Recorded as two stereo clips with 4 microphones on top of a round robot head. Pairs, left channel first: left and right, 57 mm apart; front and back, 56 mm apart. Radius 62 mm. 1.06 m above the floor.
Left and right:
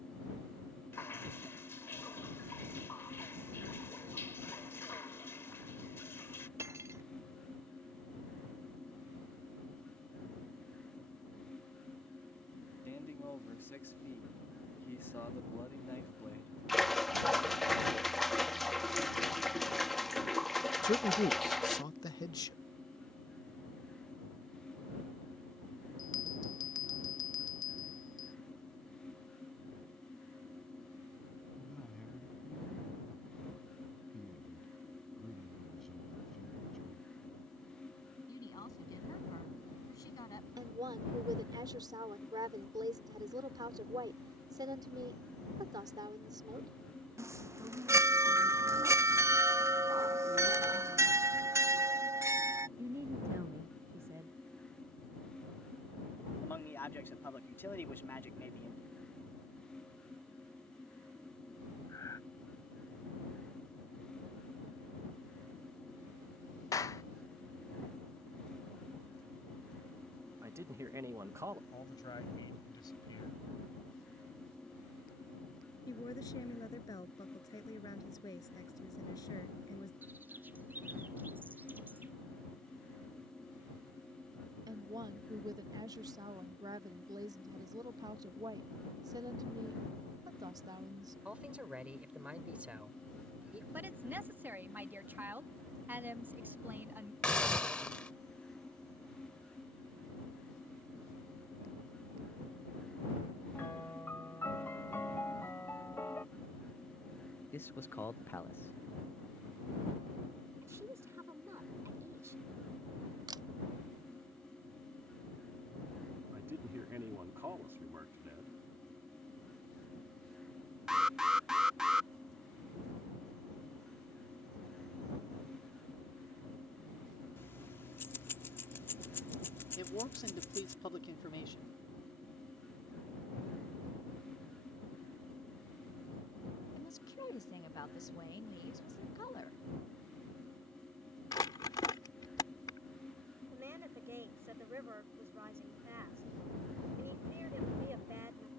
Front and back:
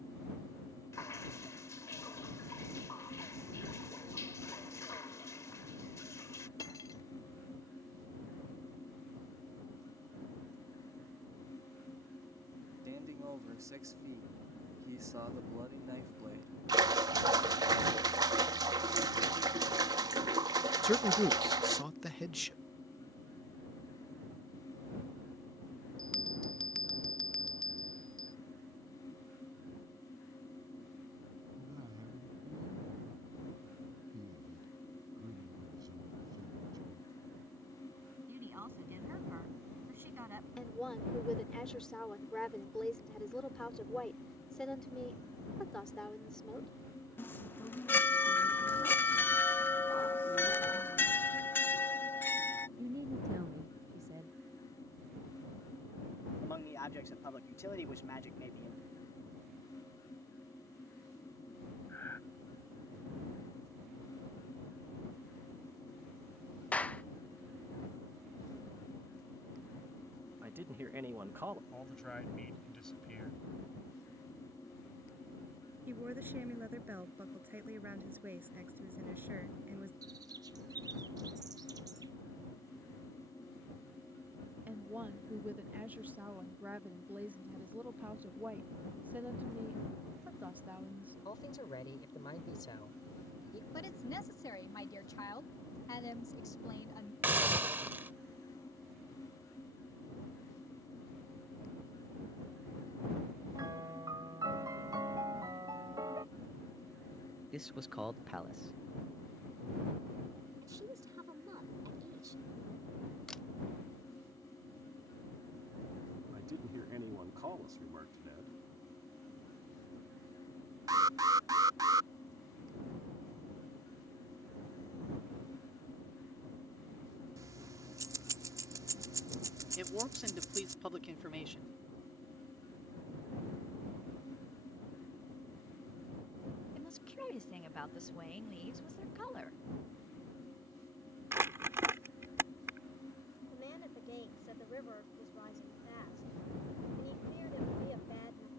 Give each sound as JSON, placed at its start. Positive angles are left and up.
{"t": 0.9, "sound": "dripping", "azimuth_deg": 40}
{"t": 6.6, "sound": "cutlery clinking", "azimuth_deg": -40}
{"t": 12.8, "sound": "a man speaking", "azimuth_deg": 150}
{"t": 16.7, "sound": "a splash", "azimuth_deg": 180}
{"t": 20.8, "sound": "a man speaking", "azimuth_deg": 90}
{"t": 26.0, "sound": "a bell", "azimuth_deg": 80}
{"t": 31.6, "sound": "a man speaking", "azimuth_deg": 175}
{"t": 38.3, "sound": "a woman speaking", "azimuth_deg": 130}
{"t": 40.6, "sound": "a woman speaking", "azimuth_deg": -80}
{"t": 47.2, "sound": "a chime", "azimuth_deg": -55}
{"t": 52.8, "sound": "a woman speaking", "azimuth_deg": -140}
{"t": 56.4, "sound": "a man speaking", "azimuth_deg": 35}
{"t": 61.9, "sound": "breathing", "azimuth_deg": 50}
{"t": 66.7, "sound": "a clap", "azimuth_deg": 65}
{"t": 70.4, "sound": "a man speaking", "azimuth_deg": -130}
{"t": 71.7, "sound": "a man speaking", "azimuth_deg": 80}
{"t": 75.9, "sound": "a woman speaking", "azimuth_deg": 125}
{"t": 80.0, "sound": "a bird", "azimuth_deg": -155}
{"t": 84.7, "sound": "a woman speaking", "azimuth_deg": -115}
{"t": 91.2, "sound": "a man speaking", "azimuth_deg": -20}
{"t": 93.7, "sound": "a woman speaking", "azimuth_deg": -30}
{"t": 97.2, "sound": "a hiss", "azimuth_deg": 160}
{"t": 103.5, "sound": "a piano", "azimuth_deg": 160}
{"t": 107.5, "sound": "a man speaking", "azimuth_deg": 105}
{"t": 110.6, "sound": "a woman speaking", "azimuth_deg": -145}
{"t": 113.3, "sound": "a camera shutter", "azimuth_deg": -80}
{"t": 116.3, "sound": "a man speaking", "azimuth_deg": -150}
{"t": 120.9, "sound": "an alarm", "azimuth_deg": -170}
{"t": 127.4, "sound": "keys jangling", "azimuth_deg": 155}
{"t": 129.8, "sound": "a man speaking", "azimuth_deg": 100}
{"t": 136.8, "sound": "a woman speaking", "azimuth_deg": 75}
{"t": 141.3, "sound": "crumpling", "azimuth_deg": 135}
{"t": 143.5, "sound": "a woman speaking", "azimuth_deg": -40}